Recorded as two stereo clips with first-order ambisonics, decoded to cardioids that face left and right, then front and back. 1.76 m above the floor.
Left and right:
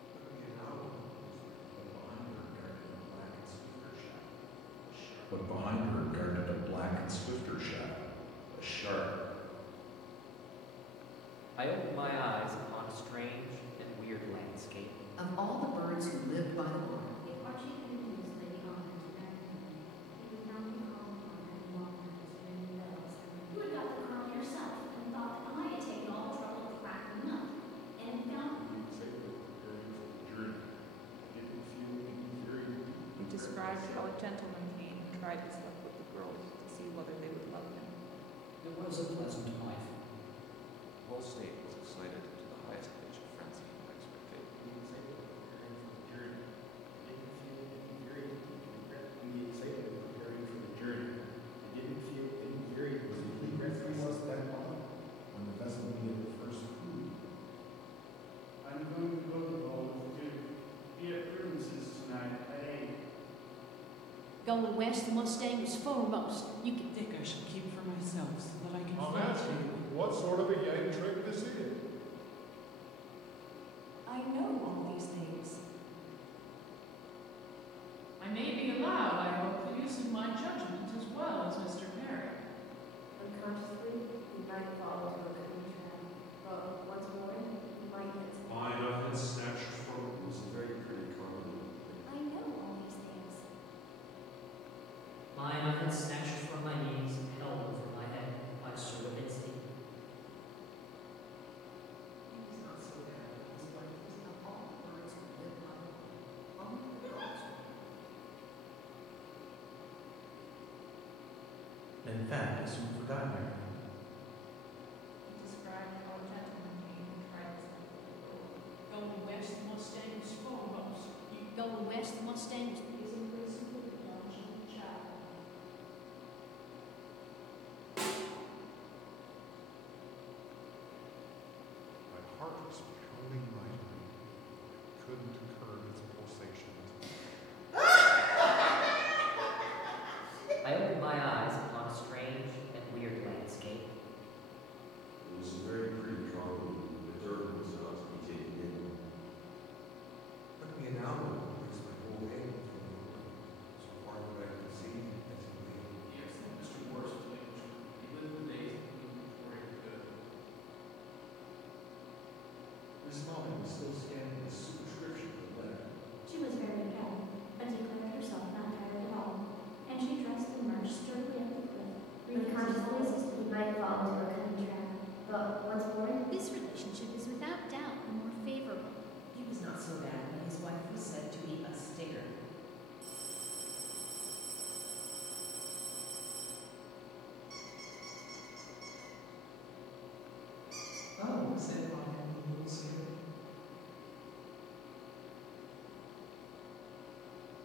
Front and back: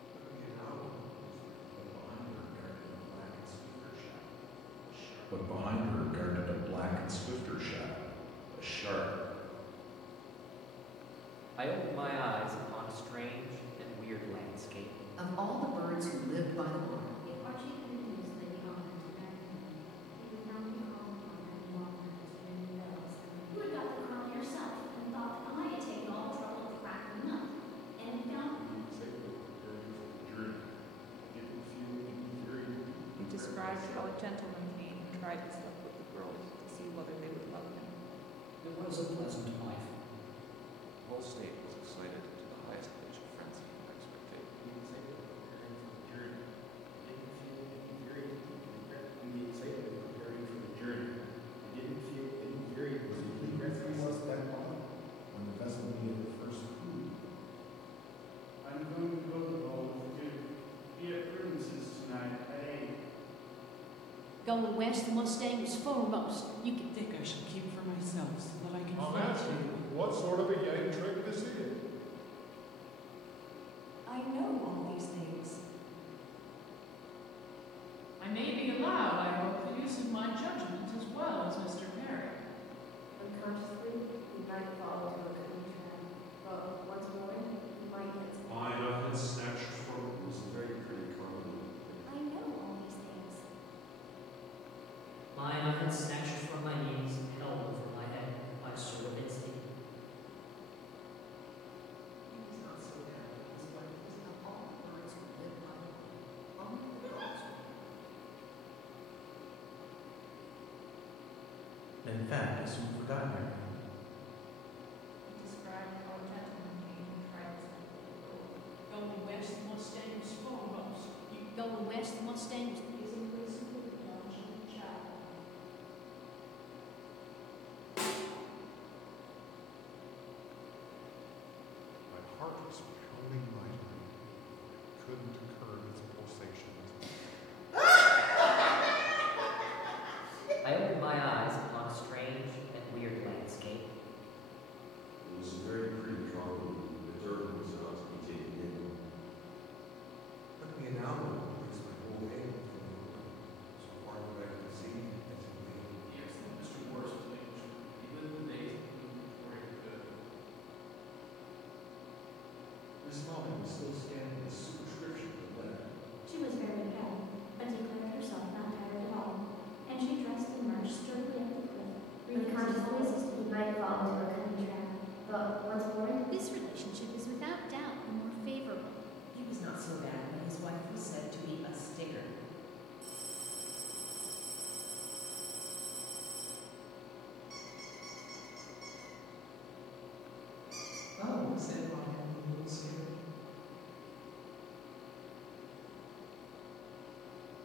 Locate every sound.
0.1 s a man speaking: 80° left, 1.3 m; by 1.6 s 65° left, 2.5 m
1.8 s a man speaking: 95° left, 0.9 m
5.3 s a man speaking: 110° left, 0.9 m
11.6 s a man speaking: 105° left, 0.8 m
15.2 s a woman speaking: 115° left, 1.0 m
17.3 s a woman speaking: 55° left, 1.9 m
23.5 s a woman speaking: 65° left, 2 m
28.6 s a man speaking: 80° left, 1.0 m
33.2 s a woman speaking: 130° right, 0.5 m
38.6 s a man speaking: 130° left, 1.2 m
41.0 s a man speaking: 145° left, 0.5 m
44.5 s a man speaking: 10° left, 1.2 m
49.2 s a man speaking: 105° left, 0.9 m
53.1 s a man speaking: 20° left, 1.2 m
58.6 s a man speaking: 60° left, 1.6 m
64.4 s a woman speaking: 130° right, 0.5 m
66.9 s a woman speaking: 45° left, 0.8 m
69.0 s a man speaking: 135° right, 0.8 m
74.1 s a woman speaking: 105° right, 0.9 m
78.2 s a woman speaking: 25° left, 1.8 m
83.2 s a woman speaking: 60° left, 1.7 m
88.5 s a man speaking: 115° left, 1.8 m
90.2 s a man speaking: 165° right, 0.8 m
92.1 s a woman speaking: 115° left, 0.9 m
95.3 s a man speaking: 45° left, 1.9 m
102.3 s a woman speaking: 70° left, 2 m
104.2 s a woman speaking: 30° left, 1.2 m
107.0 s a giggle: 110° left, 1.2 m
112.0 s a man speaking: straight ahead, 0.7 m
115.2 s a woman speaking: 105° left, 1.4 m
118.8 s a woman speaking: 75° left, 1.6 m
121.5 s a woman speaking: 80° left, 0.7 m
122.9 s a woman speaking: 100° left, 1.2 m
128.0 s a snare drum: 10° left, 0.9 m
132.1 s a man speaking: 15° right, 0.6 m
137.0 s laughter: 40° left, 1.6 m
140.6 s a man speaking: 25° left, 1.2 m
145.3 s a man speaking: 50° left, 1.7 m
150.6 s a man speaking: 130° left, 1.3 m
156.1 s a man speaking: 110° left, 1.9 m
163.0 s a man speaking: 90° left, 1.5 m
166.3 s a woman speaking: 45° left, 1.6 m
172.3 s a woman speaking: 100° left, 2.0 m
176.3 s a woman speaking: straight behind, 0.6 m
179.3 s a woman speaking: 15° left, 1.2 m
183.0 s a bell: 165° right, 1.0 m
187.5 s a squeak: 115° right, 1.7 m
191.2 s a woman speaking: 80° left, 1.9 m